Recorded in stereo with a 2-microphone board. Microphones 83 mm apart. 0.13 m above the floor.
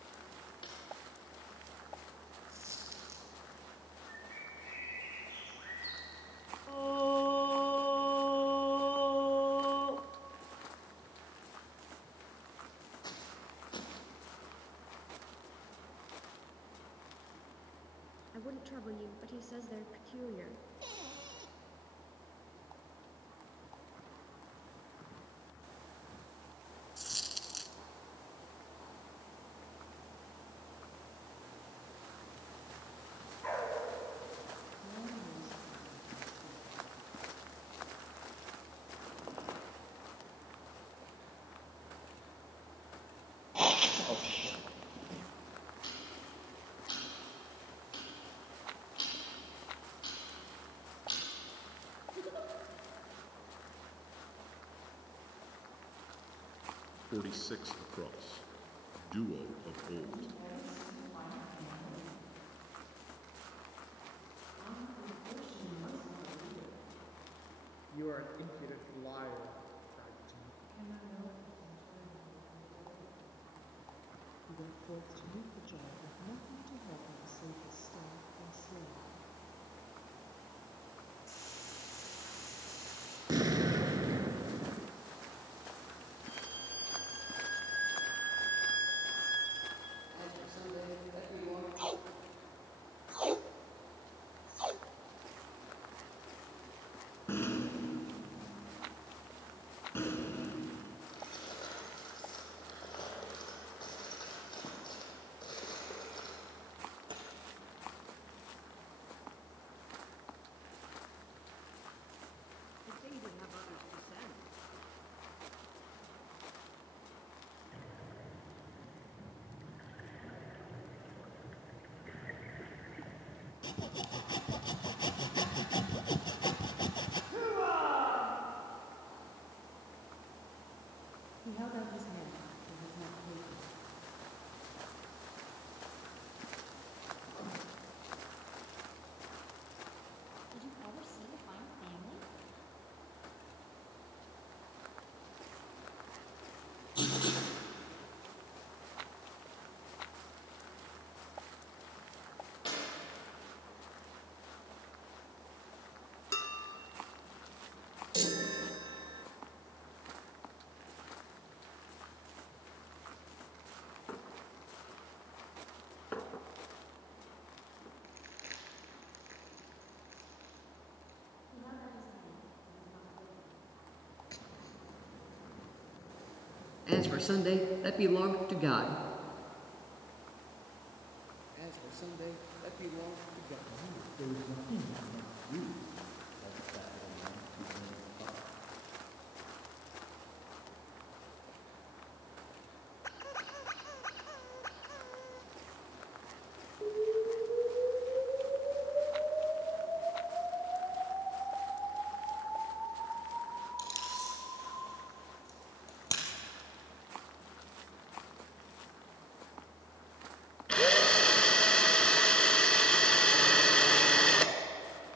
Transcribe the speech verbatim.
I wouldn't trouble you, but he says they're peculiar. forty-six across. Duo of old. You are an impudent liar, cried Jim. He went forth to meet the giant with nothing to help him save his staff and sling. He held out his hand. It was not taken. Did you ever see the fine family? As for Sunday, that belonged to God. As for Sunday, that belonged to God. There's nothing he cannot do, said the fat little man who owned the pup.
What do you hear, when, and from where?
0.6 s a snare drum: 75° left (ahead or behind), 4.5 m
2.5 s a dropped coin: 35° right (ahead or behind), 1.9 m
4.0 s a bird: 30° left (ahead or behind), 3.5 m
6.7 s singing: 25° left (ahead or behind), 0.5 m
13.0 s footsteps: 55° left (ahead or behind), 2.5 m; by 14.1 s 70° left (ahead or behind), 2.5 m
18.3 s a woman speaking: centre (ahead or behind), 1.3 m
20.8 s a cupboard door: 65° right (ahead or behind), 1.0 m
27.0 s a dropped coin: centre (ahead or behind), 0.7 m
33.4 s a dog barking: 20° left (ahead or behind), 5.5 m
34.8 s a woman speaking: 40° left (ahead or behind), 3 m
39.1 s a squeak: 35° right (ahead or behind), 1.6 m
43.5 s breathing: 10° right (ahead or behind), 1.3 m
45.8 s ticking: 65° left (ahead or behind), 8.5 m
52.1 s a giggle: 70° right (ahead or behind), 2.5 m
57.1 s a man speaking: centre (ahead or behind), 1.2 m
60.0 s a woman speaking: 45° left (ahead or behind), 9 m
64.6 s a woman speaking: 10° right (ahead or behind), 10 m
67.9 s a man speaking: 45° left (ahead or behind), 2.5 m
70.6 s a woman speaking: 20° right (ahead or behind), 9.5 m
74.5 s a woman speaking: 60° left (ahead or behind), 2.5 m
81.3 s frying: 40° left (ahead or behind), 4 m
83.3 s an explosion: 50° right (ahead or behind), 0.7 m
86.3 s a violin: 20° left (ahead or behind), 3 m
90.1 s a man speaking: 65° right (ahead or behind), 7.5 m
91.8 s tape being pulled: 15° right (ahead or behind), 0.6 m
97.3 s a rattle: 30° left (ahead or behind), 1.1 m
101.1 s keys jangling: 60° left (ahead or behind), 4.5 m
107.1 s tearing paper: 70° right (ahead or behind), 3 m
112.9 s a man speaking: 20° left (ahead or behind), 1.3 m
117.7 s breathing: 5° left (ahead or behind), 1.7 m
123.6 s sawing: 65° left (ahead or behind), 1.0 m
127.3 s a shout: 70° right (ahead or behind), 5.5 m
131.4 s a woman speaking: 35° left (ahead or behind), 3 m
137.2 s writing: 60° left (ahead or behind), 2.5 m
140.5 s a woman speaking: 5° right (ahead or behind), 3.5 m
146.9 s writing: 65° left (ahead or behind), 2.5 m
152.7 s a clap: 80° left, 10 m
156.3 s dishes clattering: 35° left (ahead or behind), 1.1 m
158.1 s a chime: 60° right (ahead or behind), 0.6 m
164.1 s a clink: 20° left (ahead or behind), 0.9 m
168.0 s crumpling: 30° right (ahead or behind), 2 m
171.5 s a woman speaking: 40° left (ahead or behind), 6 m
174.3 s tapping: 45° left (ahead or behind), 1.2 m
176.9 s a man speaking: 5° right (ahead or behind), 1.5 m
181.5 s a man speaking: 40° right (ahead or behind), 2.5 m
183.7 s a man speaking: 65° left (ahead or behind), 3 m
193.0 s a squeak: 35° left (ahead or behind), 0.9 m
196.8 s an explosion: 10° right (ahead or behind), 7 m
203.8 s tape being pulled: 45° left (ahead or behind), 3.5 m
210.7 s a drill: 10° left (ahead or behind), 1.0 m